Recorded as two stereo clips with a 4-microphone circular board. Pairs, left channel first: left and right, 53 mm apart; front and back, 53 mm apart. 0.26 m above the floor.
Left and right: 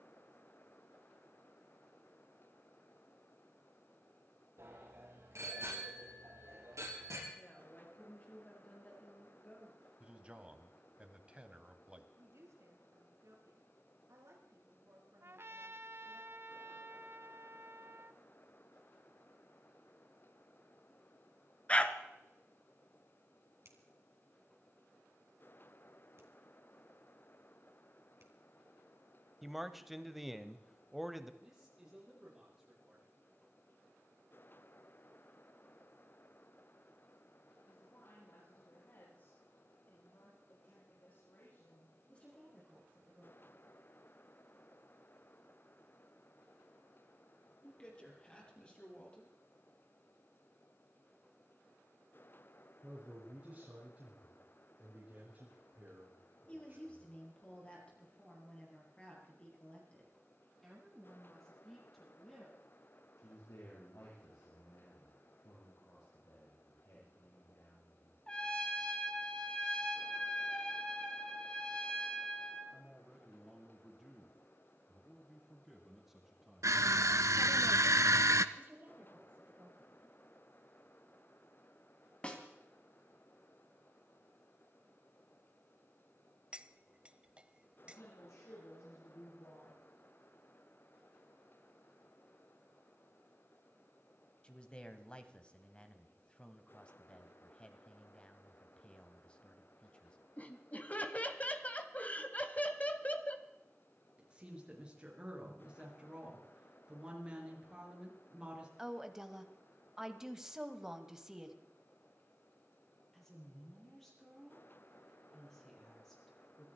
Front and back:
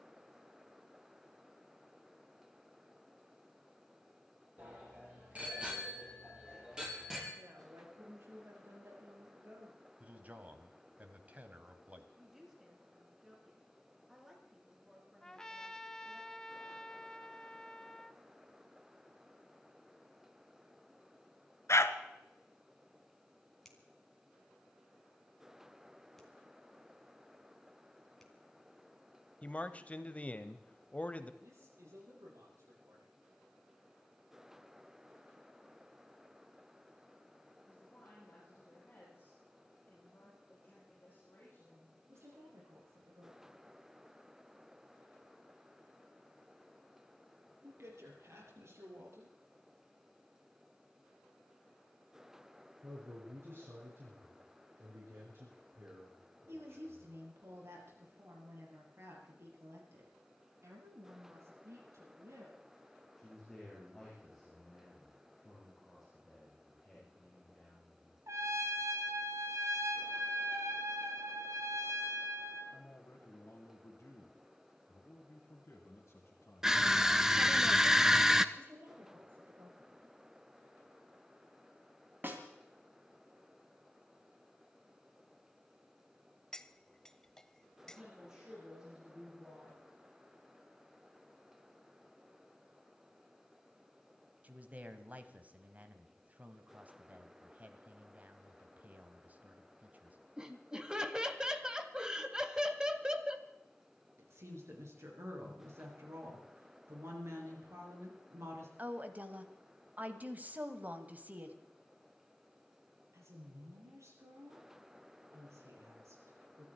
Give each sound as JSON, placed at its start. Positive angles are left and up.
{"t": 4.6, "sound": "a bicycle bell", "azimuth_deg": -125, "distance_m": 5.5}
{"t": 7.4, "sound": "a woman speaking", "azimuth_deg": 150, "distance_m": 5.0}
{"t": 10.0, "sound": "a man speaking", "azimuth_deg": -145, "distance_m": 1.6}
{"t": 12.2, "sound": "a woman speaking", "azimuth_deg": -100, "distance_m": 7.0}
{"t": 15.2, "sound": "a trumpet", "azimuth_deg": -75, "distance_m": 0.7}
{"t": 21.7, "sound": "a dog barking", "azimuth_deg": 25, "distance_m": 0.9}
{"t": 23.6, "sound": "a finger snap", "azimuth_deg": -85, "distance_m": 2.5}
{"t": 29.4, "sound": "a man speaking", "azimuth_deg": -5, "distance_m": 0.9}
{"t": 31.4, "sound": "a man speaking", "azimuth_deg": -175, "distance_m": 9.0}
{"t": 37.6, "sound": "a woman speaking", "azimuth_deg": 55, "distance_m": 8.0}
{"t": 42.1, "sound": "a woman speaking", "azimuth_deg": 155, "distance_m": 8.0}
{"t": 47.6, "sound": "a man speaking", "azimuth_deg": 160, "distance_m": 6.0}
{"t": 52.8, "sound": "a man speaking", "azimuth_deg": -150, "distance_m": 5.0}
{"t": 56.5, "sound": "a woman speaking", "azimuth_deg": 155, "distance_m": 7.0}
{"t": 60.6, "sound": "a woman speaking", "azimuth_deg": 175, "distance_m": 10.0}
{"t": 63.2, "sound": "a man speaking", "azimuth_deg": 85, "distance_m": 5.5}
{"t": 68.3, "sound": "a trumpet", "azimuth_deg": 160, "distance_m": 1.9}
{"t": 72.7, "sound": "a man speaking", "azimuth_deg": 0, "distance_m": 2.5}
{"t": 76.6, "sound": "crushing", "azimuth_deg": -100, "distance_m": 0.7}
{"t": 78.5, "sound": "a woman speaking", "azimuth_deg": -145, "distance_m": 7.5}
{"t": 82.2, "sound": "a snare drum", "azimuth_deg": 150, "distance_m": 2.5}
{"t": 86.5, "sound": "cutlery clinking", "azimuth_deg": -60, "distance_m": 0.6}
{"t": 87.8, "sound": "a woman speaking", "azimuth_deg": 105, "distance_m": 8.0}
{"t": 94.4, "sound": "a man speaking", "azimuth_deg": 145, "distance_m": 1.4}
{"t": 100.4, "sound": "laughter", "azimuth_deg": 120, "distance_m": 1.4}
{"t": 104.2, "sound": "a woman speaking", "azimuth_deg": -160, "distance_m": 5.0}
{"t": 108.8, "sound": "a woman speaking", "azimuth_deg": -165, "distance_m": 1.4}
{"t": 113.1, "sound": "a woman speaking", "azimuth_deg": 170, "distance_m": 7.0}